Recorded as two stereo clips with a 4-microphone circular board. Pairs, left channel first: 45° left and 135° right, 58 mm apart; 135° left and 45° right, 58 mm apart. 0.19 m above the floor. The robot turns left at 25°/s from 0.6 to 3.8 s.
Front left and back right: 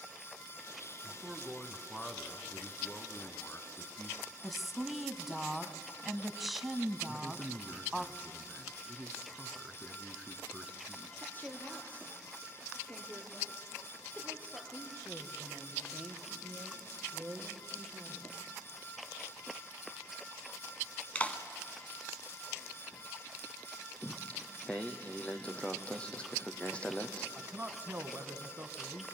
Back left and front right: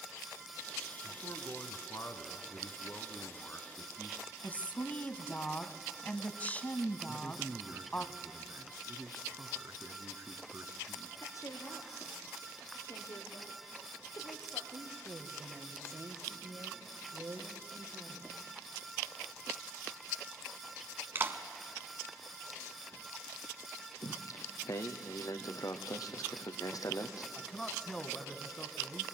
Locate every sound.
1.0 s a man speaking: 145° left, 1.9 m; by 4.3 s 75° left, 1.9 m
4.4 s a woman speaking: 135° left, 1.1 m
7.1 s a man speaking: 60° right, 1.5 m
11.2 s a woman speaking: 110° left, 4 m
14.7 s a woman speaking: 50° right, 4 m
21.1 s a clap: 10° right, 1.4 m
24.0 s singing: 115° left, 1.9 m
27.4 s a man speaking: 155° right, 1.6 m